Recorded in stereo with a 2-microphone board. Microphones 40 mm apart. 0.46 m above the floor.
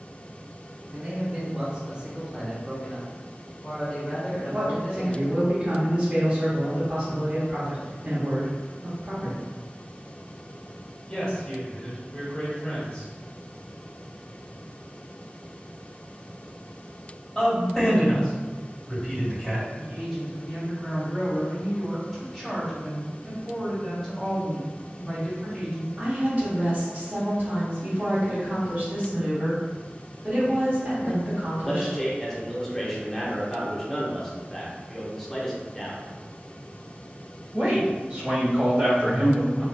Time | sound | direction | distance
0.9 | a man speaking | 25° right (ahead or behind) | 1.3 m
4.5 | a man speaking | 35° right (ahead or behind) | 1.1 m
11.1 | a man speaking | 5° left (ahead or behind) | 1.8 m
17.4 | a man speaking | 5° left (ahead or behind) | 2.0 m
19.8 | a woman speaking | 5° right (ahead or behind) | 1.4 m
26.0 | a woman speaking | 40° right (ahead or behind) | 1.2 m
31.6 | a man speaking | 5° left (ahead or behind) | 0.8 m
37.5 | a man speaking | 45° right (ahead or behind) | 1.8 m